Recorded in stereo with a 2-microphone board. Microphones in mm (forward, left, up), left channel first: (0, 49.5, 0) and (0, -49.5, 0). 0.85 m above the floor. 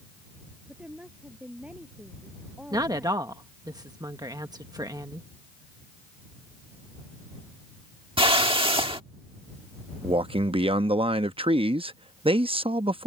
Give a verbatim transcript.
But there must have been many Susans. All Not at all, Missus Munger answered for Annie. Walking beyond the line of trees, they saw before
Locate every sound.
0.7 s a woman speaking: 10° right (ahead or behind)
2.7 s a woman speaking: 40° right (ahead or behind)
8.2 s a whoosh: 65° right (ahead or behind)
10.0 s a man speaking: 65° right (ahead or behind)